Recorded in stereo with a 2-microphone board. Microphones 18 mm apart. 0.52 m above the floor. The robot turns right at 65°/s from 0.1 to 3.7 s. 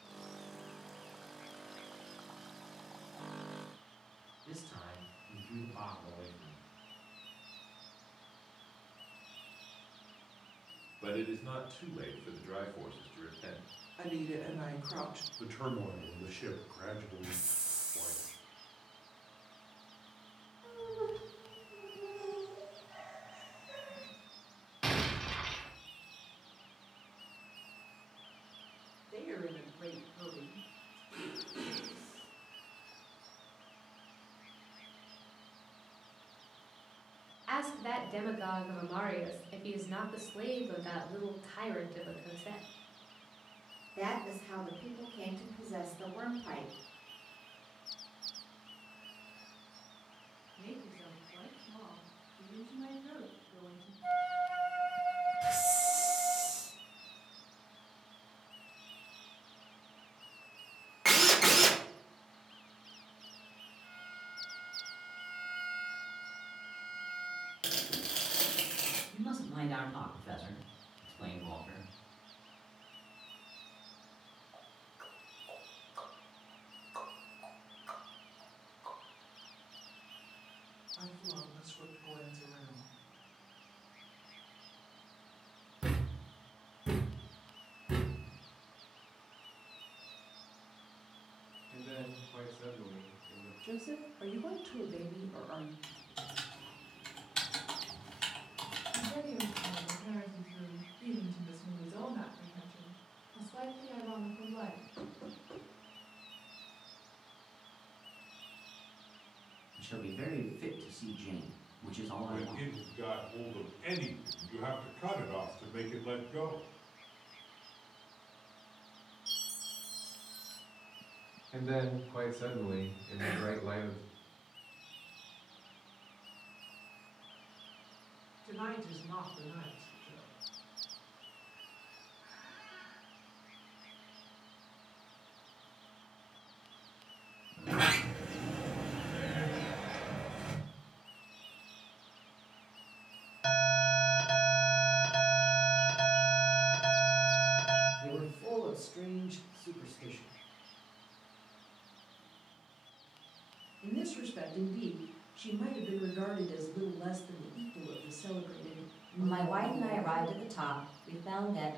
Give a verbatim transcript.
This time, he threw the bottle away from him. But it is not too late for the dry forces to repent. Anita and I crouched. The turmoil in the ship gradually widened. They are in a great hurry. Ask that demagogue of a Marius if he is not the slave of that little tyrant of a Cosette. That is how the people came to possess the worm pipe. Make yourself quite small. Get into my throat, going to... You mustn't mind our talk, Professor, explained Walter. I flew out and swept glands around. And then, quite suddenly, the... Joseph, are you going to a baby, or are you... Many of my parents were even to Miss Mooney's own apprehension, a slightly ironical light. I shall be very fit to see Jane, which is all I want. When it's got hold of anything, you have to cut it off to make it let go. And then, quite suddenly, in the bright light of... Tonight is not the night, Joe. They were full of strange superstition. In this respect, indeed, she might have been regarded as little less than the equal of the celebrated. When my wife and I arrived at the top, we found that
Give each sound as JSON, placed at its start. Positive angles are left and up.
{"t": 4.5, "sound": "a man speaking", "side_deg": -20, "distance_m": 0.8}
{"t": 11.0, "sound": "a man speaking", "side_deg": 40, "distance_m": 0.8}
{"t": 14.0, "sound": "a woman speaking", "side_deg": -35, "distance_m": 0.9}
{"t": 15.4, "sound": "a man speaking", "side_deg": -30, "distance_m": 0.7}
{"t": 17.2, "sound": "a hiss", "side_deg": -70, "distance_m": 0.6}
{"t": 20.6, "sound": "laughter", "side_deg": -45, "distance_m": 1.4}
{"t": 24.8, "sound": "an explosion", "side_deg": 15, "distance_m": 0.6}
{"t": 29.1, "sound": "a woman speaking", "side_deg": 15, "distance_m": 1.2}
{"t": 31.1, "sound": "throat clearing", "side_deg": -5, "distance_m": 0.9}
{"t": 37.5, "sound": "a woman speaking", "side_deg": 5, "distance_m": 0.8}
{"t": 44.0, "sound": "a woman speaking", "side_deg": -40, "distance_m": 0.9}
{"t": 50.6, "sound": "a woman speaking", "side_deg": 45, "distance_m": 1.4}
{"t": 54.0, "sound": "a flute", "side_deg": -50, "distance_m": 1.3}
{"t": 55.4, "sound": "a hiss", "side_deg": -40, "distance_m": 0.9}
{"t": 61.0, "sound": "a drill", "side_deg": 10, "distance_m": 0.5}
{"t": 63.8, "sound": "a violin", "side_deg": 70, "distance_m": 0.7}
{"t": 67.6, "sound": "tearing paper", "side_deg": 50, "distance_m": 0.8}
{"t": 69.1, "sound": "a man speaking", "side_deg": 15, "distance_m": 1.6}
{"t": 74.5, "sound": "ticking", "side_deg": -20, "distance_m": 1.2}
{"t": 81.0, "sound": "a woman speaking", "side_deg": -30, "distance_m": 1.7}
{"t": 85.8, "sound": "a thud", "side_deg": -30, "distance_m": 0.5}
{"t": 91.7, "sound": "a man speaking", "side_deg": -45, "distance_m": 2.0}
{"t": 93.6, "sound": "a woman speaking", "side_deg": -40, "distance_m": 0.8}
{"t": 95.8, "sound": "typing on a keyboard", "side_deg": 35, "distance_m": 0.6}
{"t": 98.9, "sound": "a woman speaking", "side_deg": 0, "distance_m": 2.0}
{"t": 105.0, "sound": "knocking", "side_deg": -25, "distance_m": 2.0}
{"t": 109.8, "sound": "a man speaking", "side_deg": -25, "distance_m": 1.3}
{"t": 112.3, "sound": "a man speaking", "side_deg": -5, "distance_m": 2.0}
{"t": 119.3, "sound": "a chime", "side_deg": 0, "distance_m": 0.9}
{"t": 121.5, "sound": "a man speaking", "side_deg": 40, "distance_m": 1.4}
{"t": 123.2, "sound": "whispering", "side_deg": -10, "distance_m": 0.8}
{"t": 128.4, "sound": "a woman speaking", "side_deg": 55, "distance_m": 1.7}
{"t": 132.2, "sound": "a squeak", "side_deg": 0, "distance_m": 0.6}
{"t": 137.6, "sound": "a sliding door", "side_deg": -45, "distance_m": 0.5}
{"t": 143.4, "sound": "an alarm", "side_deg": 25, "distance_m": 0.9}
{"t": 148.0, "sound": "a man speaking", "side_deg": 25, "distance_m": 0.9}
{"t": 153.8, "sound": "a woman speaking", "side_deg": -5, "distance_m": 0.9}
{"t": 159.2, "sound": "a woman speaking", "side_deg": 20, "distance_m": 1.1}